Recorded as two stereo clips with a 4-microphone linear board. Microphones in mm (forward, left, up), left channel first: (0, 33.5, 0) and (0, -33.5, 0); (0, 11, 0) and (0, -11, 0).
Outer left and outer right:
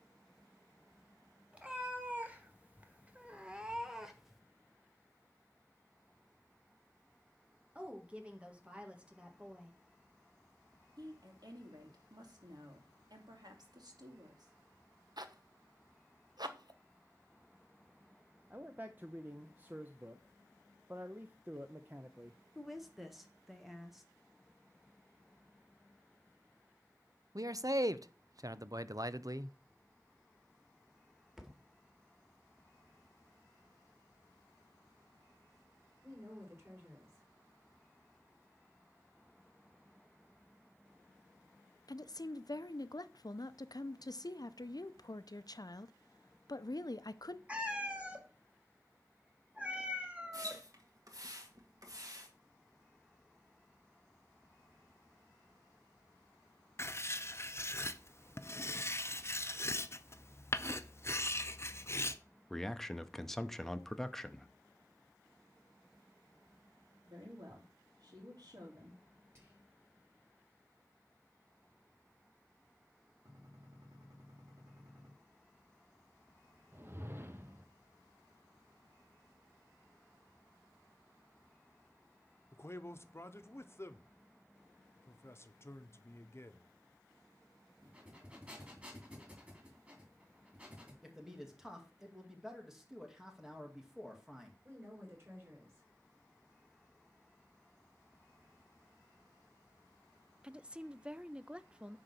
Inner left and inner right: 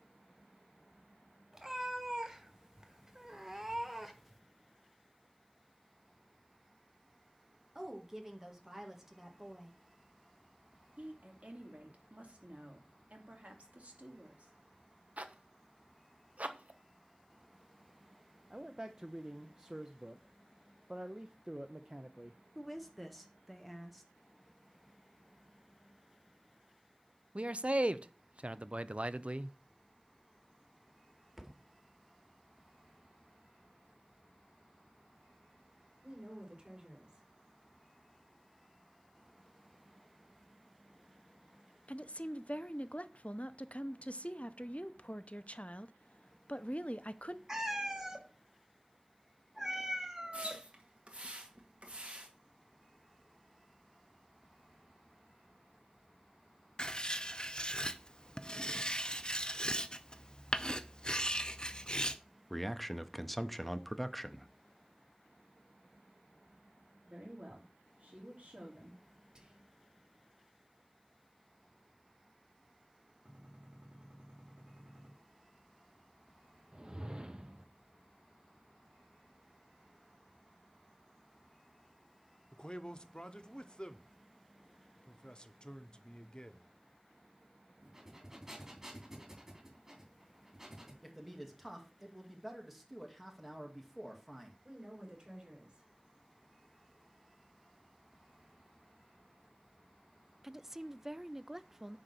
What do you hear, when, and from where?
1.5 s a cat meowing: 20° right (ahead or behind), 2 m; by 4.4 s 5° right (ahead or behind), 1.8 m
7.8 s a woman speaking: 15° right (ahead or behind), 1.5 m
11.0 s a woman speaking: 85° right, 2.5 m
15.2 s a zipper: 85° right, 0.9 m
18.5 s a man speaking: 25° right (ahead or behind), 0.6 m
22.6 s a woman speaking: 5° right (ahead or behind), 1.4 m
27.4 s a man speaking: 60° right (ahead or behind), 0.5 m
31.4 s a thud: 5° right (ahead or behind), 1.5 m
36.0 s a woman speaking: 40° right (ahead or behind), 4 m
41.9 s a woman speaking: 70° left (ahead or behind), 0.6 m
47.5 s a cat meowing: 20° right (ahead or behind), 1.4 m
50.3 s a splash: 60° right (ahead or behind), 2 m
56.8 s writing: 40° left (ahead or behind), 0.6 m
62.5 s a man speaking: 5° left (ahead or behind), 0.7 m
67.1 s a woman speaking: 85° right, 3 m
69.3 s whispering: 35° right (ahead or behind), 4 m
73.2 s a gunshot: 65° right (ahead or behind), 5 m
76.7 s a whoosh: 35° right (ahead or behind), 0.8 m
82.5 s a man speaking: 40° left (ahead or behind), 0.9 m
87.8 s breathing: 20° right (ahead or behind), 3 m
91.0 s a man speaking: 5° right (ahead or behind), 2.5 m
94.6 s a woman speaking: 40° right (ahead or behind), 5 m
100.4 s a woman speaking: 15° right (ahead or behind), 0.5 m